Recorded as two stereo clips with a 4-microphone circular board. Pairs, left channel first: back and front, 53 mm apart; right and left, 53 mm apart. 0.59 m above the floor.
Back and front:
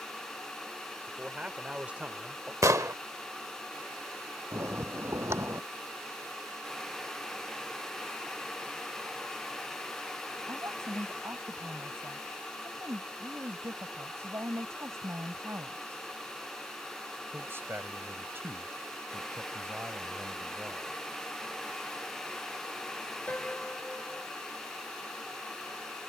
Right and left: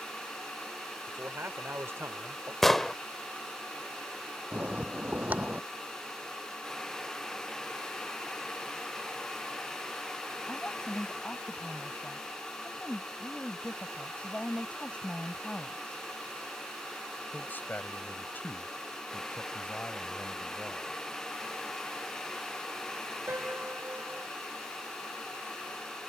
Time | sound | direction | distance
1.1 | a man speaking | 65° left | ?
2.6 | an explosion | 5° right | ?
4.5 | a bell | 30° left | ?
10.5 | a woman speaking | 25° right | ?
17.3 | a man speaking | 40° right | ?
23.3 | a piano | 125° left | ?